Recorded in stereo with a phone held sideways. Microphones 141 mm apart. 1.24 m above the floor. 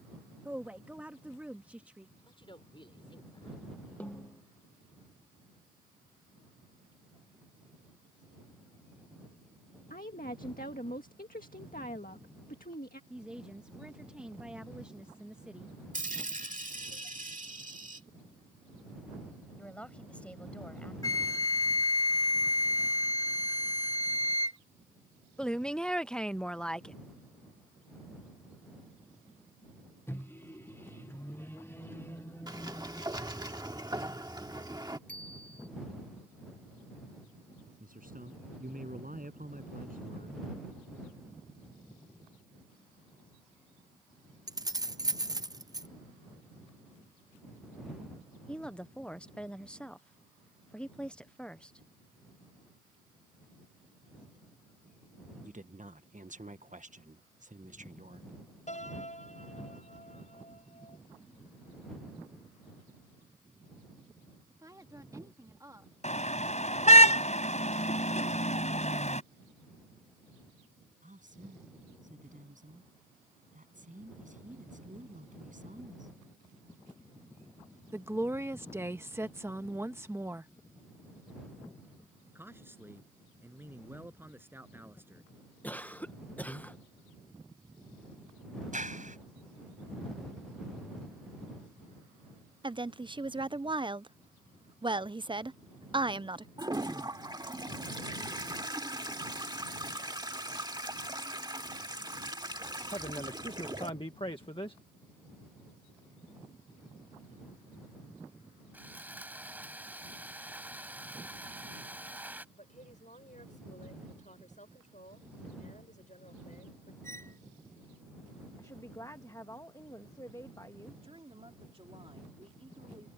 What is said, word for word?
Go away, go out of the room, she shrieked. But you don't really think that. I imagined out a most interesting dialogue between the... These agents were entertained by abolitionists in the city. You were locking the stable door after... Blooming hurricane, more like it. Mister Stone, you may rely upon my promise. He loved the forest better than herself, for he placed it first. You did not answer my question, said Mister York. If I had thrown anything at all... Ah, sir, said the damsel, that same is he that slew your three sons. The glorious day sets on once more. Cautiously, and leaning well upon the stout baluster, Evidently she was rather wild. Well, he said, I am not a... Heaven and the Christmas time be praised for this. But Katie's long year of schooling had taught her self-control, and as a general thing, I should be glad to have all England surveyed by you. During the month of July, we eagerly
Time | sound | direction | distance
0.5 | a woman speaking | 10° right (ahead or behind) | ?
2.2 | a man speaking | 35° left (ahead or behind) | ?
4.0 | a snare drum | 10° left (ahead or behind) | ?
9.9 | a woman speaking | 85° left | ?
13.1 | a woman speaking | 5° right (ahead or behind) | ?
15.9 | a dropped coin | 70° right (ahead or behind) | ?
19.6 | a woman speaking | 10° left (ahead or behind) | ?
21.0 | a flute | 25° left (ahead or behind) | ?
25.4 | a woman speaking | 5° left (ahead or behind) | ?
30.1 | a microwave | 15° left (ahead or behind) | ?
32.5 | a sliding door | 30° right (ahead or behind) | ?
35.1 | a bicycle bell | 65° right (ahead or behind) | ?
37.8 | a man speaking | 85° right | ?
44.5 | keys jangling | 30° right (ahead or behind) | ?
48.5 | a woman speaking | 5° left (ahead or behind) | ?
55.4 | a woman speaking | 65° right (ahead or behind) | ?
58.7 | a piano | 55° left (ahead or behind) | ?
64.5 | a woman speaking | 25° right (ahead or behind) | ?
66.0 | a car horn | 55° left (ahead or behind) | ?
71.0 | a woman speaking | 65° right (ahead or behind) | ?
77.9 | a woman speaking | 20° right (ahead or behind) | ?
82.3 | a man speaking | 15° right (ahead or behind) | ?
85.6 | a cough | 10° left (ahead or behind) | ?
88.7 | a clap | 65° right (ahead or behind) | ?
92.6 | a woman speaking | 35° right (ahead or behind) | ?
96.6 | a toilet flushing | 30° right (ahead or behind) | ?
102.9 | a man speaking | 40° left (ahead or behind) | ?
108.7 | sawing | 15° right (ahead or behind) | ?
112.5 | a woman speaking | 60° left (ahead or behind) | ?
117.0 | a squeak | 75° right (ahead or behind) | ?
118.6 | a woman speaking | 25° left (ahead or behind) | ?
121.0 | a woman speaking | 45° right (ahead or behind) | ?